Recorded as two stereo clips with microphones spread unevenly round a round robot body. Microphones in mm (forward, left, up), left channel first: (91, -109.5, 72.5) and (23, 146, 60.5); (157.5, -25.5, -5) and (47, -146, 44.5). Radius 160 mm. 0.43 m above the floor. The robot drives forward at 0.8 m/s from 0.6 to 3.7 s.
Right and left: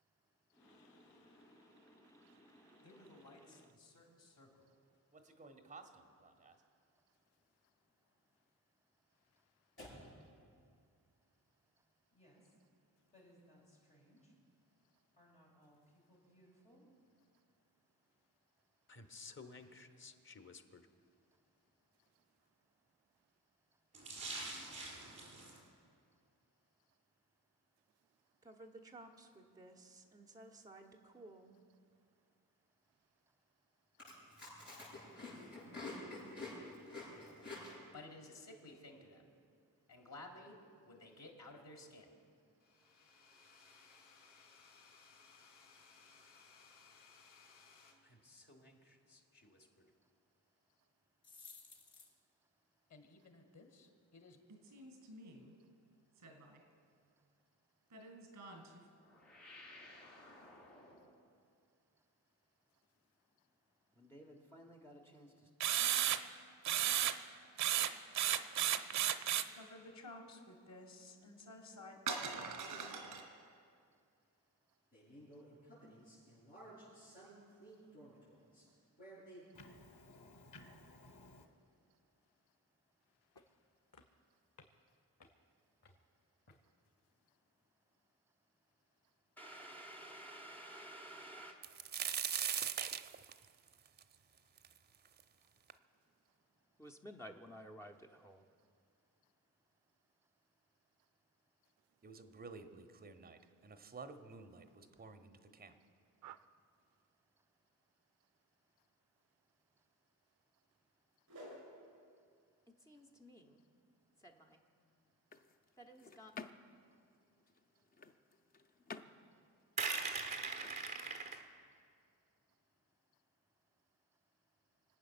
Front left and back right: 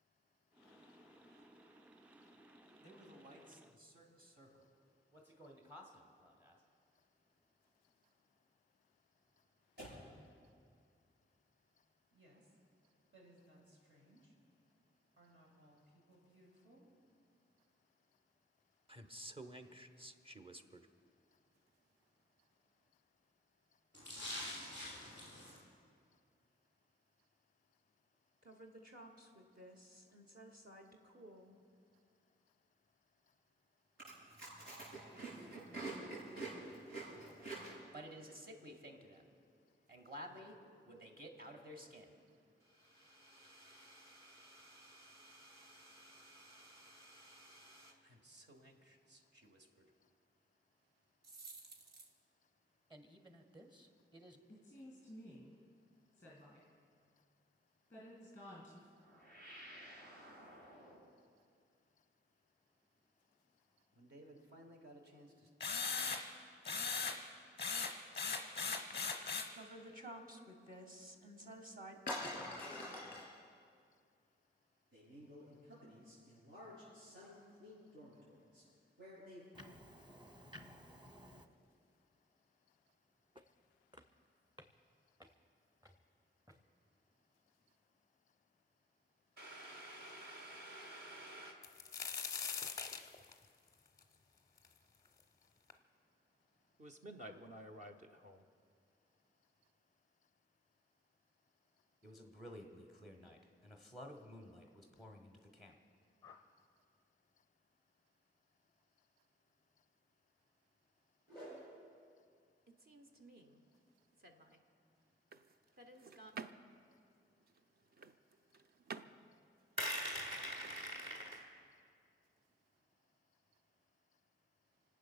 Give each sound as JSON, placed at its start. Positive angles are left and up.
{"t": 2.8, "sound": "a man speaking", "azimuth_deg": -85, "distance_m": 3.0}
{"t": 5.1, "sound": "a man speaking", "azimuth_deg": 130, "distance_m": 1.4}
{"t": 9.8, "sound": "a door slam", "azimuth_deg": -130, "distance_m": 7.5}
{"t": 12.1, "sound": "a woman speaking", "azimuth_deg": -140, "distance_m": 3.0}
{"t": 18.9, "sound": "a man speaking", "azimuth_deg": -70, "distance_m": 1.1}
{"t": 23.9, "sound": "a splash", "azimuth_deg": 175, "distance_m": 3.0}
{"t": 28.4, "sound": "a woman speaking", "azimuth_deg": 175, "distance_m": 1.1}
{"t": 34.0, "sound": "chewing", "azimuth_deg": -130, "distance_m": 7.5}
{"t": 37.9, "sound": "a man speaking", "azimuth_deg": -100, "distance_m": 2.5}
{"t": 42.6, "sound": "a hair dryer", "azimuth_deg": -70, "distance_m": 3.0}
{"t": 48.0, "sound": "a man speaking", "azimuth_deg": -125, "distance_m": 1.6}
{"t": 51.2, "sound": "a dropped coin", "azimuth_deg": -130, "distance_m": 1.8}
{"t": 52.9, "sound": "a man speaking", "azimuth_deg": -60, "distance_m": 1.8}
{"t": 54.5, "sound": "a woman speaking", "azimuth_deg": 120, "distance_m": 3.0}
{"t": 59.0, "sound": "a whoosh", "azimuth_deg": -120, "distance_m": 2.5}
{"t": 63.9, "sound": "a man speaking", "azimuth_deg": -155, "distance_m": 1.4}
{"t": 65.6, "sound": "a drill", "azimuth_deg": 110, "distance_m": 0.7}
{"t": 69.5, "sound": "a woman speaking", "azimuth_deg": -90, "distance_m": 2.5}
{"t": 72.1, "sound": "breaking glass", "azimuth_deg": 120, "distance_m": 2.0}
{"t": 74.9, "sound": "a man speaking", "azimuth_deg": -135, "distance_m": 7.0}
{"t": 79.5, "sound": "ticking", "azimuth_deg": -65, "distance_m": 1.3}
{"t": 83.3, "sound": "footsteps", "azimuth_deg": -80, "distance_m": 1.3}
{"t": 89.4, "sound": "boiling", "azimuth_deg": -160, "distance_m": 1.3}
{"t": 91.6, "sound": "a crack", "azimuth_deg": 80, "distance_m": 0.6}
{"t": 96.8, "sound": "a man speaking", "azimuth_deg": -150, "distance_m": 0.8}
{"t": 102.0, "sound": "a man speaking", "azimuth_deg": 115, "distance_m": 1.0}
{"t": 106.2, "sound": "a whoosh", "azimuth_deg": 110, "distance_m": 0.5}
{"t": 111.3, "sound": "a whoosh", "azimuth_deg": 150, "distance_m": 6.0}
{"t": 112.7, "sound": "a woman speaking", "azimuth_deg": -150, "distance_m": 1.0}
{"t": 115.3, "sound": "a drawer", "azimuth_deg": -120, "distance_m": 0.5}
{"t": 119.8, "sound": "a rattle", "azimuth_deg": 160, "distance_m": 1.2}